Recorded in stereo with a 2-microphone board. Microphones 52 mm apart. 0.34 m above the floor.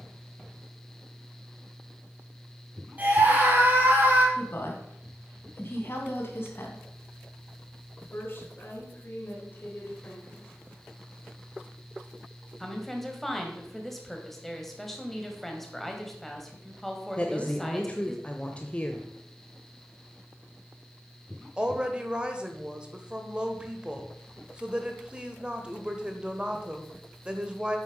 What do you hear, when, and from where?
3.0 s a scream: 35° right (ahead or behind), 2.5 m
4.3 s a woman speaking: 50° left (ahead or behind), 2.5 m
8.1 s a woman speaking: 45° left (ahead or behind), 3.5 m
12.6 s a woman speaking: 5° left (ahead or behind), 2 m
17.2 s a woman speaking: 25° left (ahead or behind), 1.0 m
21.6 s a woman speaking: 20° right (ahead or behind), 1.5 m